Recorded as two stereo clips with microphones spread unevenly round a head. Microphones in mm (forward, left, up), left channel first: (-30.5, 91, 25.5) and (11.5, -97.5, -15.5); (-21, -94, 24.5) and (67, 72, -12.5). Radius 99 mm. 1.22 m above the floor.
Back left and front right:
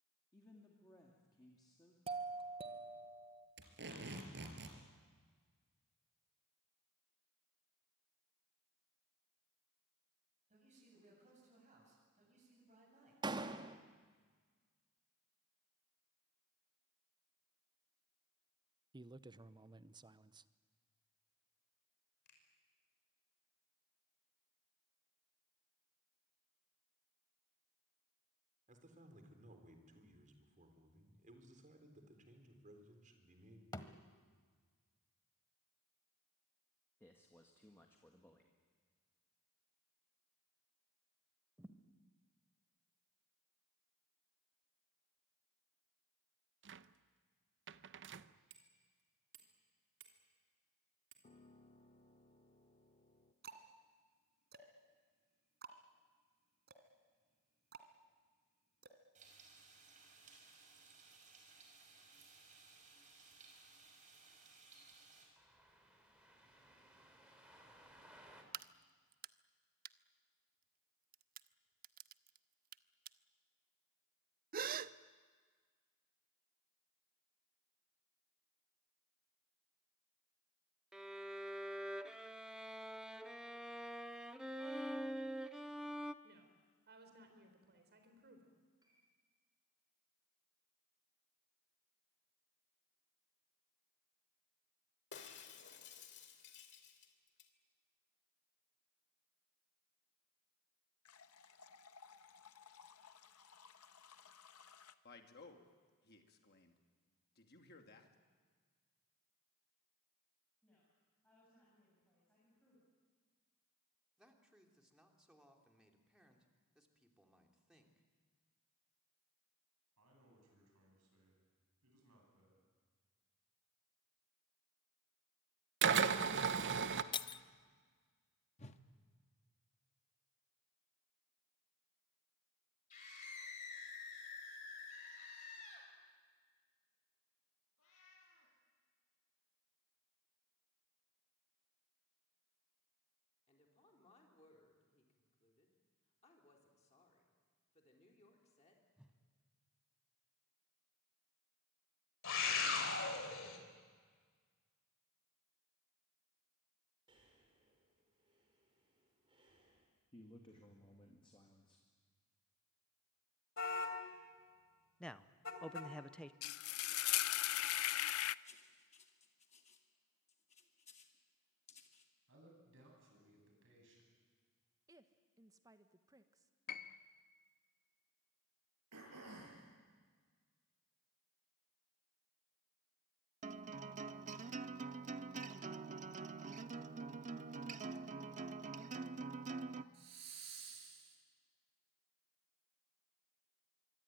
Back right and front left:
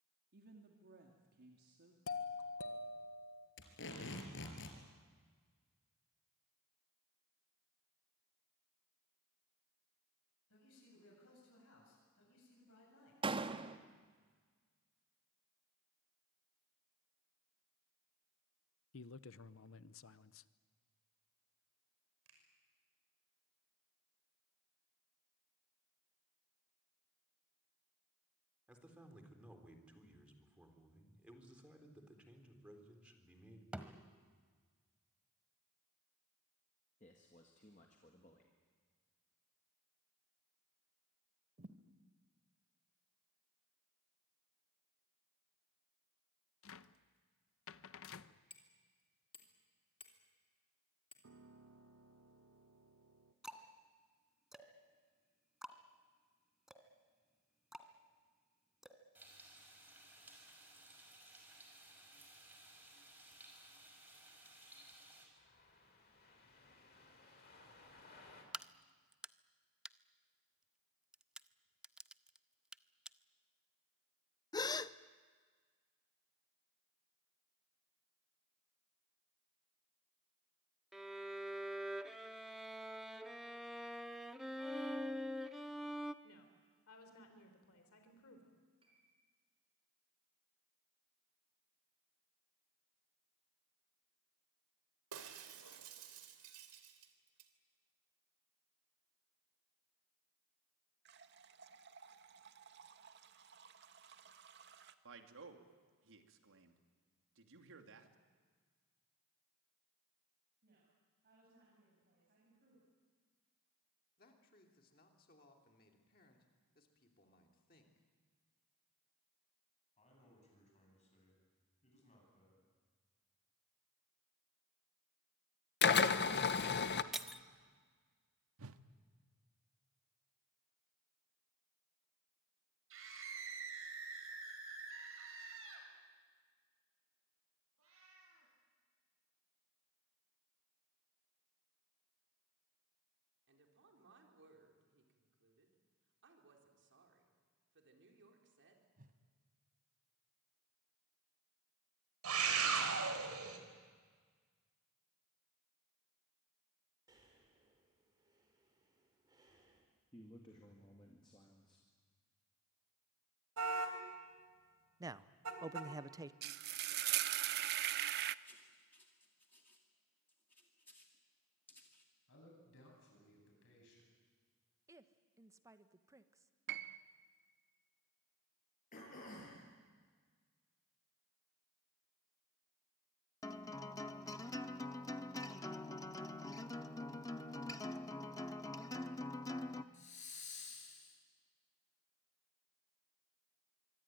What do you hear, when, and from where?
0.3 s a woman speaking: 30° left, 2 m
2.1 s a doorbell: 125° right, 1.7 m
3.6 s tape being pulled: 115° right, 3.5 m
10.5 s a man speaking: 135° right, 8 m
13.2 s a door slam: 5° right, 1.2 m
18.9 s a man speaking: 135° right, 0.7 m
22.2 s a finger snap: 85° left, 6 m
28.7 s a man speaking: 20° right, 4 m
33.7 s a thud: 155° left, 1.4 m
37.0 s a man speaking: 175° right, 1.7 m
41.6 s a thud: 10° left, 1.3 m
46.6 s a cupboard door: 110° right, 0.8 m
48.5 s hammering: 50° right, 3 m
51.2 s a piano: 55° left, 1.3 m
53.4 s ticking: 35° right, 1.9 m
59.1 s frying: 20° right, 5.5 m
65.4 s a bird: 165° right, 4 m
68.5 s a crack: 35° right, 0.6 m
74.5 s a gasp: 45° right, 0.6 m
80.9 s a violin: 175° left, 0.7 m
86.2 s a woman speaking: 115° right, 4 m
88.8 s a piano: straight ahead, 4.5 m
95.1 s breaking glass: 70° left, 3 m
101.0 s a running tap: 105° left, 1.0 m
105.0 s a man speaking: 60° left, 2.5 m
110.6 s a woman speaking: 20° left, 7.5 m
114.2 s a man speaking: 165° right, 3 m
120.0 s a man speaking: 65° right, 9.5 m
125.8 s a drill: 85° right, 1.1 m
127.1 s breaking glass: 160° left, 0.5 m
128.6 s a whoosh: 55° left, 1.0 m
132.9 s a scream: 50° left, 6.5 m
137.8 s a cat meowing: 90° left, 6.5 m
143.5 s a woman speaking: 40° left, 4 m
149.0 s a whoosh: 15° left, 2 m
152.2 s a scream: 75° left, 5 m
157.1 s breathing: 10° right, 5 m
160.1 s a man speaking: 170° left, 2 m
163.6 s a car horn: 85° left, 3 m
165.0 s a man speaking: 10° left, 0.8 m
166.4 s frying: 110° left, 0.5 m
168.4 s writing: 160° left, 2 m
172.3 s a man speaking: 105° right, 10 m
174.9 s a woman speaking: 10° right, 1.4 m
176.7 s a piano: 95° left, 0.8 m
178.9 s throat clearing: 75° right, 9.5 m
183.4 s a guitar: 110° right, 0.8 m
189.9 s a hiss: 70° right, 7 m